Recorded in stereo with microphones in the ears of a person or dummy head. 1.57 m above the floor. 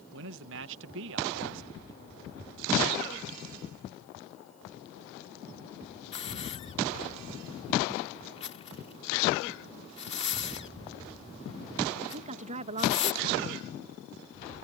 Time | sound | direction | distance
0.1 | a man speaking | 65° right (ahead or behind) | ?
6.1 | a hiss | 35° left (ahead or behind) | ?
12.1 | a woman speaking | 40° right (ahead or behind) | ?